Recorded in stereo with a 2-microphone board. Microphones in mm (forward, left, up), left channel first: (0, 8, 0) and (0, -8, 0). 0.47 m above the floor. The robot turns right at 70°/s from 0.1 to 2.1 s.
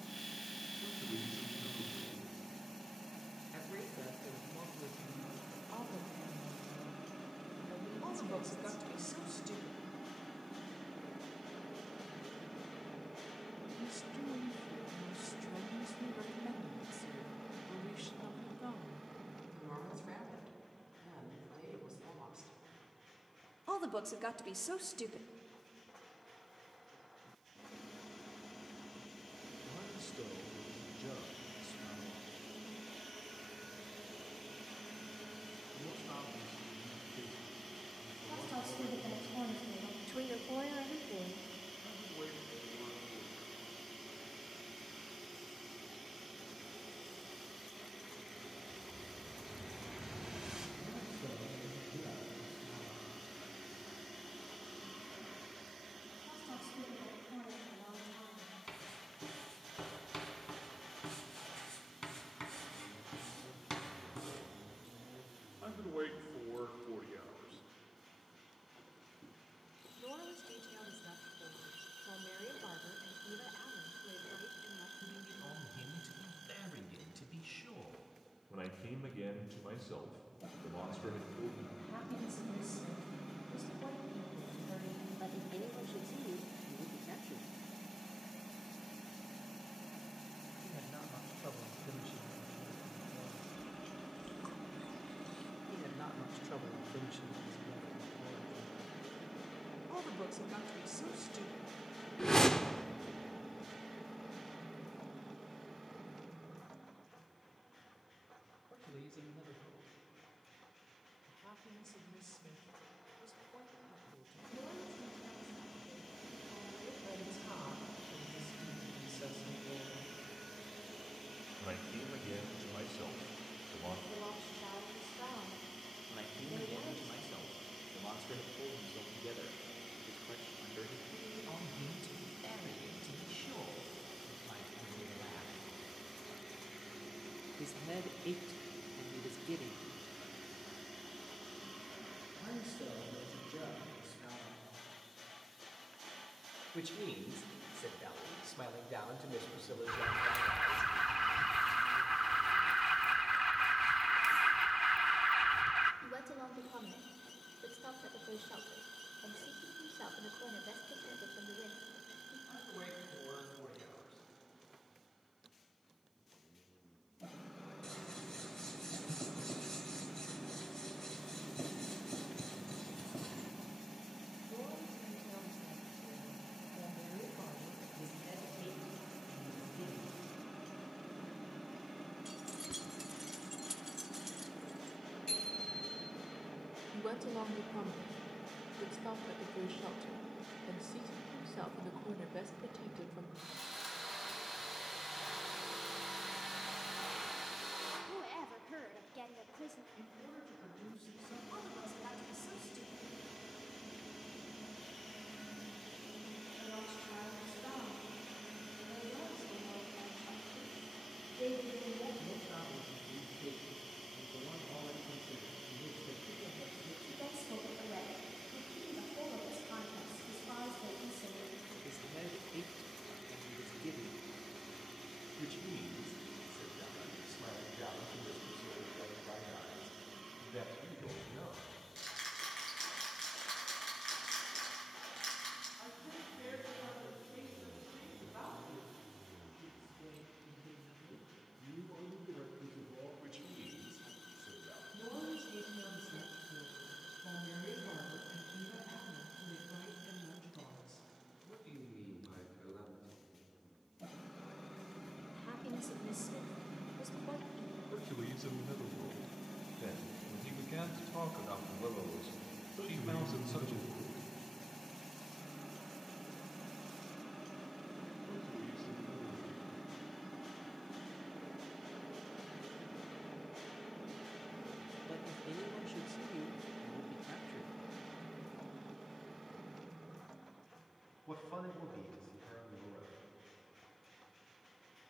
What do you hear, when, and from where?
0.8 s a man speaking: 100° left, 4 m; by 2.3 s 170° right, 4 m
3.5 s a woman speaking: 50° left (ahead or behind), 1.4 m
5.7 s a woman speaking: 25° left (ahead or behind), 1.7 m
8.0 s a woman speaking: 40° left (ahead or behind), 1.7 m
13.7 s a woman speaking: centre (ahead or behind), 0.7 m
19.5 s a woman speaking: 45° right (ahead or behind), 3.5 m
23.7 s a woman speaking: 20° left (ahead or behind), 0.7 m
29.7 s a man speaking: 25° left (ahead or behind), 1.1 m
35.7 s a man speaking: 50° left (ahead or behind), 3 m
38.3 s a woman speaking: 25° right (ahead or behind), 3 m
40.0 s a woman speaking: 15° right (ahead or behind), 0.9 m
41.8 s a man speaking: 65° left (ahead or behind), 3 m
48.7 s an explosion: 40° right (ahead or behind), 2 m
50.8 s a man speaking: 55° right (ahead or behind), 5 m
56.2 s a woman speaking: 35° left (ahead or behind), 4 m
58.7 s writing: 35° left (ahead or behind), 2.5 m
65.6 s a man speaking: 25° right (ahead or behind), 1.1 m
70.0 s a woman speaking: 40° left (ahead or behind), 1.1 m
75.0 s a man speaking: 15° left (ahead or behind), 2.5 m
78.5 s a man speaking: 15° left (ahead or behind), 1.2 m
81.8 s a woman speaking: 35° left (ahead or behind), 2.0 m
85.2 s a woman speaking: 10° left (ahead or behind), 0.7 m
90.6 s a man speaking: 40° left (ahead or behind), 1.5 m
93.6 s chewing: 60° left (ahead or behind), 1.7 m
95.7 s a man speaking: 10° right (ahead or behind), 1.1 m
99.9 s a woman speaking: 30° right (ahead or behind), 0.9 m
102.2 s a whoosh: 40° left (ahead or behind), 0.5 m
108.7 s a man speaking: 65° left (ahead or behind), 1.6 m
111.3 s a woman speaking: 30° left (ahead or behind), 1.7 m
114.5 s a woman speaking: 50° left (ahead or behind), 3.5 m
117.0 s a woman speaking: 75° left (ahead or behind), 5.5 m
121.6 s a man speaking: 25° left (ahead or behind), 1.7 m
124.1 s a woman speaking: 40° left (ahead or behind), 1.4 m
126.1 s a man speaking: 25° left (ahead or behind), 1.0 m
131.1 s a man speaking: 60° left (ahead or behind), 2.5 m
137.6 s a man speaking: 5° right (ahead or behind), 0.7 m
142.3 s a man speaking: 25° right (ahead or behind), 5 m
146.7 s a man speaking: 40° left (ahead or behind), 1.7 m
149.9 s an alarm: centre (ahead or behind), 0.5 m
156.0 s a woman speaking: 25° right (ahead or behind), 1.3 m
162.5 s a man speaking: 35° left (ahead or behind), 3 m
167.8 s scissors: 40° left (ahead or behind), 1.9 m
174.4 s a woman speaking: 55° left (ahead or behind), 1.7 m
178.0 s a man speaking: 15° left (ahead or behind), 6 m
182.2 s keys jangling: 15° right (ahead or behind), 1.0 m
185.3 s a bicycle bell: 50° left (ahead or behind), 6.5 m
186.9 s a woman speaking: 45° right (ahead or behind), 1.0 m
193.3 s sawing: 5° left (ahead or behind), 5 m
198.1 s a woman speaking: 20° left (ahead or behind), 0.7 m
199.9 s a man speaking: 60° left (ahead or behind), 5.5 m
201.5 s a woman speaking: 45° left (ahead or behind), 4 m
206.6 s a woman speaking: 50° left (ahead or behind), 7 m
212.2 s a man speaking: 30° left (ahead or behind), 6 m
217.0 s a woman speaking: 25° right (ahead or behind), 2.5 m
221.8 s a man speaking: 20° right (ahead or behind), 0.8 m
225.4 s a man speaking: 35° left (ahead or behind), 2.5 m
231.0 s ticking: 35° left (ahead or behind), 6.5 m
235.8 s a woman speaking: 20° left (ahead or behind), 4 m
241.6 s a man speaking: 60° right (ahead or behind), 4.5 m
243.2 s a man speaking: 35° right (ahead or behind), 2.5 m
244.9 s a woman speaking: 75° left (ahead or behind), 4 m
251.4 s a man speaking: 70° left (ahead or behind), 4.5 m
255.3 s a woman speaking: 20° left (ahead or behind), 1.8 m
257.9 s a man speaking: 20° left (ahead or behind), 1.2 m
259.8 s a man speaking: 60° left (ahead or behind), 2 m
262.8 s a man speaking: 50° left (ahead or behind), 5 m
268.3 s a man speaking: 45° left (ahead or behind), 1.9 m
275.1 s a woman speaking: 15° left (ahead or behind), 0.7 m
281.3 s a man speaking: 65° left (ahead or behind), 3 m